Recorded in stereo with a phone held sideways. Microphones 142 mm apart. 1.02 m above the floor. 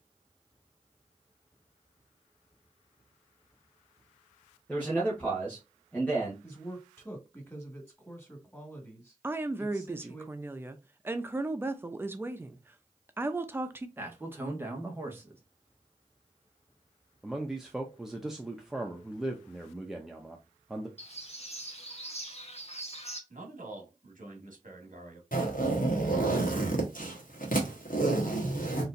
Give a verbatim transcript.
There was another pause, and then... His work took because of its coarser qualities. I am very busy, Cornelia, and Colonel Bethel is waiting. I will talk to you... That will tone down the horses. Among these folk was a dissolute farmer who lived near Mugenyama on the... Not at all, rejoined Miss Berengario.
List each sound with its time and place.
4.7 s a man speaking: 10° left (ahead or behind), 1.2 m
6.4 s a man speaking: 15° left (ahead or behind), 1.8 m
9.2 s a woman speaking: 15° right (ahead or behind), 0.6 m
14.0 s a man speaking: 15° right (ahead or behind), 1.4 m
17.2 s a man speaking: 5° right (ahead or behind), 0.6 m
21.0 s a bird: 45° left (ahead or behind), 0.9 m
23.3 s a man speaking: 65° right (ahead or behind), 1.8 m
25.3 s a zipper: 75° left (ahead or behind), 1.3 m